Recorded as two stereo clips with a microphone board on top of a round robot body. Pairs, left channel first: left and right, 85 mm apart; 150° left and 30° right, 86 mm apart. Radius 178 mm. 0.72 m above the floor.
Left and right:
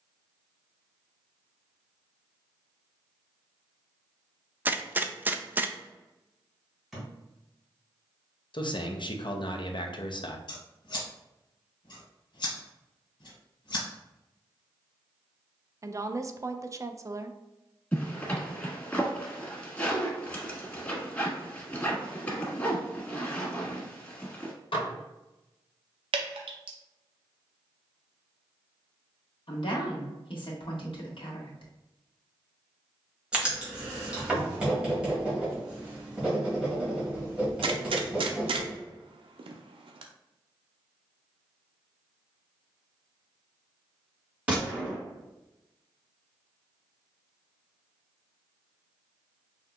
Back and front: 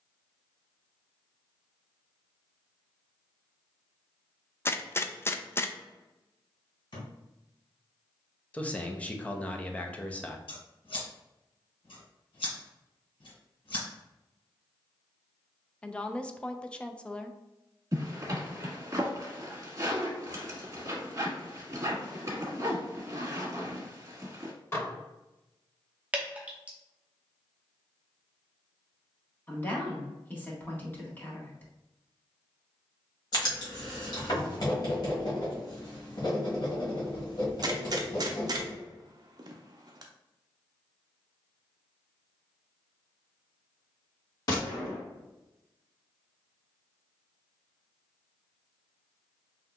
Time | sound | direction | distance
4.7 | a gunshot | 155° right | 0.6 m
6.9 | a thud | 175° right | 2 m
8.5 | a man speaking | 75° left | 0.8 m
10.5 | scissors | 125° left | 1.8 m
15.8 | a woman speaking | 135° right | 0.6 m
17.9 | a zipper | 20° left | 1.5 m
24.7 | dishes clattering | 85° left | 1.6 m
26.1 | dripping | 105° right | 0.5 m
29.5 | a woman speaking | 80° left | 1.5 m
33.3 | writing | 165° right | 1.5 m
37.6 | a gunshot | 75° right | 0.5 m
44.5 | a gunshot | 165° right | 2 m